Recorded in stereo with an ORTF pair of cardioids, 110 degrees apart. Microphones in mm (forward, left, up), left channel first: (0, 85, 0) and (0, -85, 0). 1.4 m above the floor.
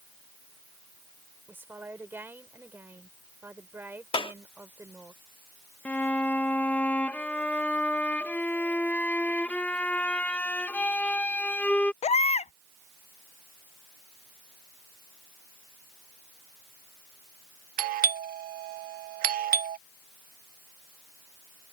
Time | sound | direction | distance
1.5 | a woman speaking | 10° right | ?
4.1 | a clap | 30° left | ?
5.8 | a violin | 10° left | ?
12.0 | a baby crying | 40° left | ?
17.8 | a doorbell | 65° right | ?